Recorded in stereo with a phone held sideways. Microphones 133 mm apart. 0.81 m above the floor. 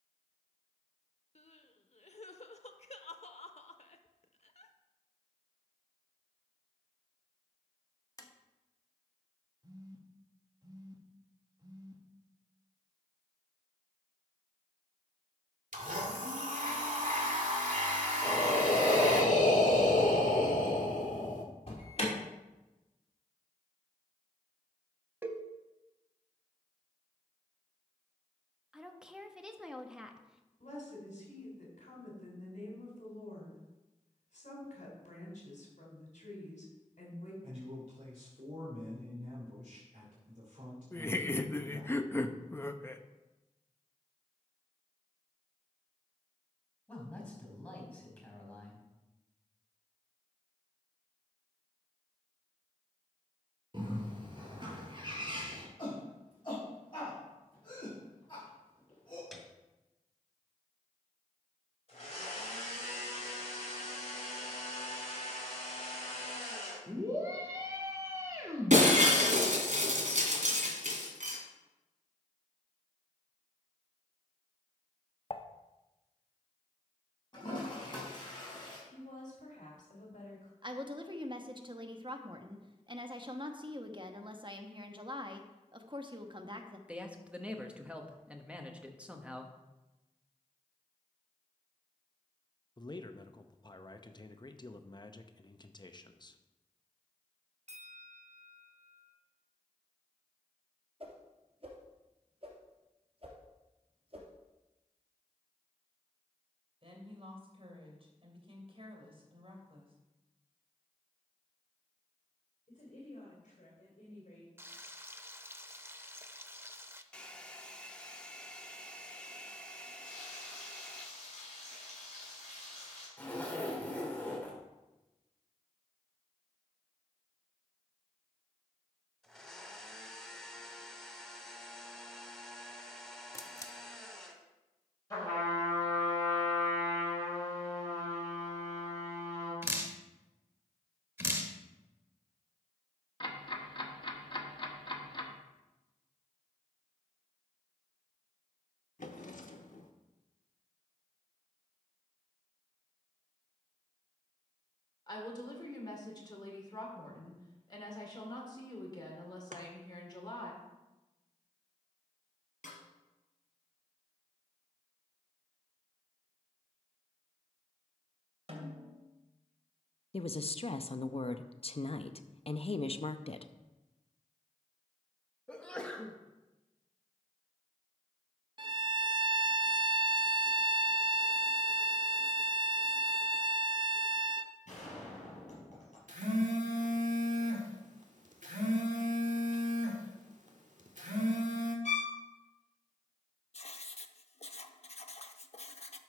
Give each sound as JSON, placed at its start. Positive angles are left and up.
{"t": 1.4, "sound": "crying", "side_deg": 55, "distance_m": 0.7}
{"t": 8.2, "sound": "tapping", "side_deg": 25, "distance_m": 1.0}
{"t": 9.6, "sound": "a phone buzzing", "side_deg": -30, "distance_m": 0.9}
{"t": 15.7, "sound": "a blender", "side_deg": -80, "distance_m": 1.9}
{"t": 18.2, "sound": "breathing", "side_deg": 70, "distance_m": 1.6}
{"t": 21.7, "sound": "an alarm", "side_deg": 50, "distance_m": 3.0}
{"t": 25.2, "sound": "a cowbell", "side_deg": -15, "distance_m": 0.8}
{"t": 28.7, "sound": "a woman speaking", "side_deg": -5, "distance_m": 1.0}
{"t": 30.6, "sound": "a woman speaking", "side_deg": 65, "distance_m": 4.0}
{"t": 37.4, "sound": "a man speaking", "side_deg": -70, "distance_m": 2.5}
{"t": 40.9, "sound": "laughter", "side_deg": 15, "distance_m": 0.7}
{"t": 46.9, "sound": "a man speaking", "side_deg": 15, "distance_m": 4.5}
{"t": 53.7, "sound": "a bird", "side_deg": -35, "distance_m": 4.5}
{"t": 55.8, "sound": "a shout", "side_deg": 35, "distance_m": 6.0}
{"t": 59.3, "sound": "a piano", "side_deg": 0, "distance_m": 1.6}
{"t": 61.9, "sound": "a blender", "side_deg": 50, "distance_m": 5.0}
{"t": 66.9, "sound": "a scream", "side_deg": -25, "distance_m": 2.0}
{"t": 68.7, "sound": "breaking glass", "side_deg": -70, "distance_m": 2.5}
{"t": 75.3, "sound": "dishes clattering", "side_deg": 45, "distance_m": 0.6}
{"t": 77.3, "sound": "a toilet flushing", "side_deg": 35, "distance_m": 4.5}
{"t": 78.9, "sound": "a woman speaking", "side_deg": 70, "distance_m": 2.0}
{"t": 80.6, "sound": "a woman speaking", "side_deg": -35, "distance_m": 0.9}
{"t": 86.9, "sound": "a man speaking", "side_deg": -10, "distance_m": 1.1}
{"t": 92.8, "sound": "a man speaking", "side_deg": 35, "distance_m": 0.7}
{"t": 97.7, "sound": "a bell", "side_deg": -60, "distance_m": 1.0}
{"t": 101.0, "sound": "a whoosh", "side_deg": -45, "distance_m": 2.5}
{"t": 106.8, "sound": "a woman speaking", "side_deg": -45, "distance_m": 3.0}
{"t": 112.7, "sound": "a woman speaking", "side_deg": 65, "distance_m": 3.0}
{"t": 114.6, "sound": "frying", "side_deg": -15, "distance_m": 0.6}
{"t": 117.1, "sound": "a hair dryer", "side_deg": 10, "distance_m": 0.8}
{"t": 120.1, "sound": "frying", "side_deg": 50, "distance_m": 5.0}
{"t": 123.2, "sound": "a zipper", "side_deg": 10, "distance_m": 2.5}
{"t": 129.2, "sound": "a blender", "side_deg": 0, "distance_m": 1.6}
{"t": 133.3, "sound": "a camera shutter", "side_deg": 25, "distance_m": 1.1}
{"t": 135.1, "sound": "a trumpet", "side_deg": 25, "distance_m": 5.0}
{"t": 139.6, "sound": "dripping", "side_deg": -20, "distance_m": 1.2}
{"t": 143.2, "sound": "ticking", "side_deg": 35, "distance_m": 1.1}
{"t": 149.0, "sound": "a drawer", "side_deg": 75, "distance_m": 0.8}
{"t": 155.1, "sound": "a woman speaking", "side_deg": 30, "distance_m": 2.5}
{"t": 159.5, "sound": "chopping", "side_deg": -65, "distance_m": 1.0}
{"t": 162.6, "sound": "a snare drum", "side_deg": 70, "distance_m": 3.0}
{"t": 168.5, "sound": "a snare drum", "side_deg": -50, "distance_m": 2.5}
{"t": 170.1, "sound": "a woman speaking", "side_deg": 45, "distance_m": 0.6}
{"t": 175.5, "sound": "a sneeze", "side_deg": 10, "distance_m": 1.1}
{"t": 178.6, "sound": "a violin", "side_deg": -35, "distance_m": 0.5}
{"t": 184.7, "sound": "a gunshot", "side_deg": 60, "distance_m": 5.5}
{"t": 186.1, "sound": "a phone buzzing", "side_deg": -70, "distance_m": 1.4}
{"t": 191.8, "sound": "a violin", "side_deg": 60, "distance_m": 0.9}
{"t": 193.5, "sound": "writing", "side_deg": 55, "distance_m": 0.6}